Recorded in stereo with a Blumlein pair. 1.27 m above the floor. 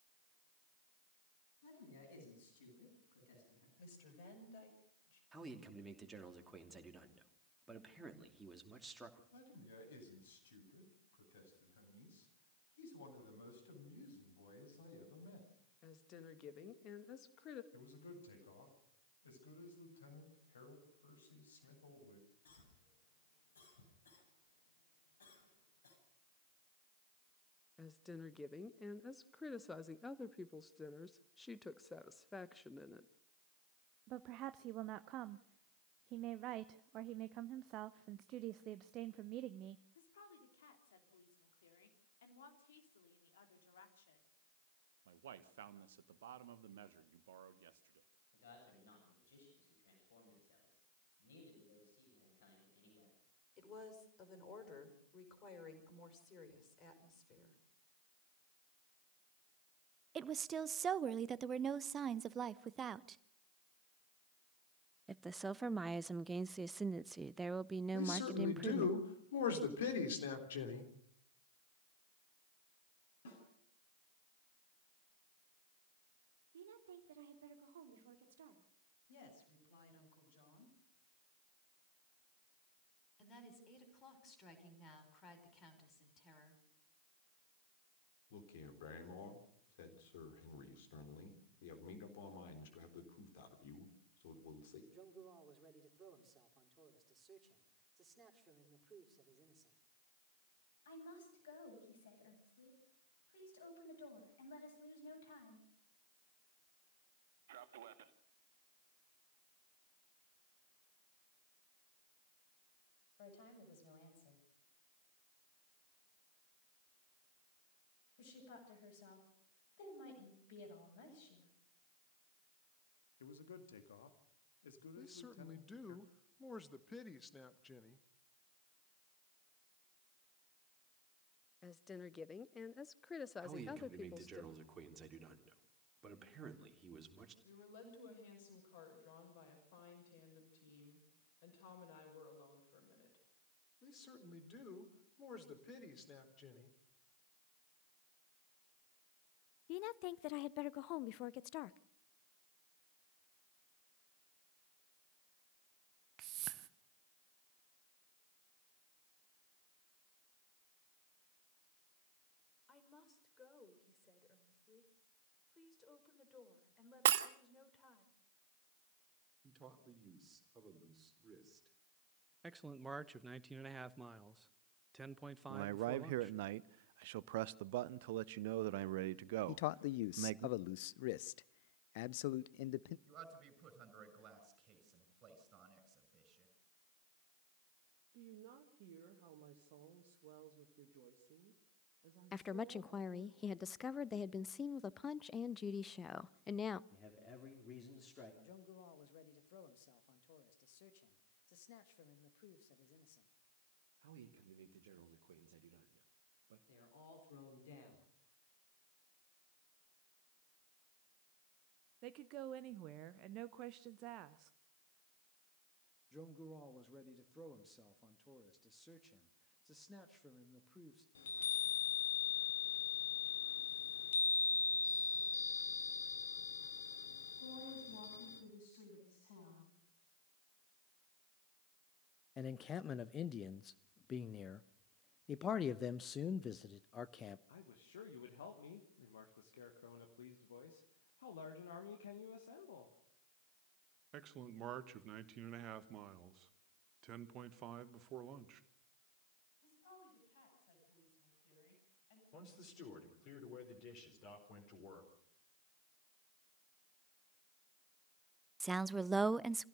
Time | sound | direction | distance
1.6 | a man speaking | 65° left | 9.5 m
3.8 | a woman speaking | 50° left | 8 m
5.3 | a man speaking | 10° right | 3 m
9.3 | a man speaking | 65° left | 7.5 m
15.8 | a woman speaking | 35° left | 2 m
17.7 | a man speaking | 70° left | 8 m
22.4 | a cough | 70° left | 9 m
27.8 | a woman speaking | 10° left | 1.0 m
34.1 | a woman speaking | 35° right | 0.7 m
40.0 | a woman speaking | 65° left | 3 m
45.0 | a man speaking | 60° right | 1.1 m
48.3 | a man speaking | 65° left | 8 m
53.6 | a woman speaking | 30° left | 5.5 m
60.1 | a woman speaking | 25° right | 0.8 m
65.1 | a woman speaking | 10° right | 0.5 m
67.9 | a man speaking | 60° left | 3.5 m
73.2 | a snare drum | 60° left | 7 m
76.5 | a woman speaking | 60° right | 2.5 m
79.1 | a woman speaking | 60° left | 6.5 m
83.2 | a woman speaking | 25° left | 5.5 m
88.3 | a man speaking | 55° left | 4 m
94.9 | a man speaking | 15° right | 4.5 m
100.8 | a woman speaking | 65° left | 9 m
107.5 | a man speaking | 55° right | 2.0 m
113.2 | a woman speaking | 50° left | 8 m
118.2 | a woman speaking | 60° left | 7.5 m
123.2 | a man speaking | 65° left | 1.7 m
125.0 | a man speaking | 15° left | 1.5 m
131.6 | a woman speaking | 15° left | 0.7 m
133.4 | a man speaking | 20° right | 3 m
137.4 | a woman speaking | 50° left | 6.5 m
143.8 | a man speaking | 30° left | 4.5 m
149.7 | a woman speaking | 45° left | 0.6 m
156.2 | a whoosh | 35° right | 0.8 m
162.7 | a woman speaking | 15° left | 4 m
167.1 | breaking glass | 60° right | 1.2 m
169.4 | a man speaking | 15° right | 4 m
172.4 | a man speaking | 10° right | 1.0 m
175.5 | a man speaking | 50° right | 0.6 m
179.5 | a man speaking | 50° left | 0.5 m
183.1 | a man speaking | 30° right | 5.5 m
188.1 | a woman speaking | 45° right | 2 m
192.3 | a woman speaking | 20° left | 0.6 m
196.9 | a man speaking | 25° left | 4 m
198.4 | a man speaking | 50° left | 2 m
204.0 | a man speaking | 60° right | 1.5 m
206.7 | a man speaking | 60° left | 4 m
212.0 | a woman speaking | 40° right | 0.8 m
216.1 | a man speaking | 5° left | 1.8 m
221.2 | a chime | 65° left | 2 m
227.4 | a woman speaking | 60° left | 8 m
232.4 | a man speaking | 25° left | 0.6 m
237.5 | a man speaking | 65° left | 1.6 m
244.1 | a man speaking | 35° right | 1.5 m
249.6 | a woman speaking | 55° left | 8.5 m
252.3 | a man speaking | 40° left | 4.5 m
258.6 | a woman speaking | 10° right | 0.5 m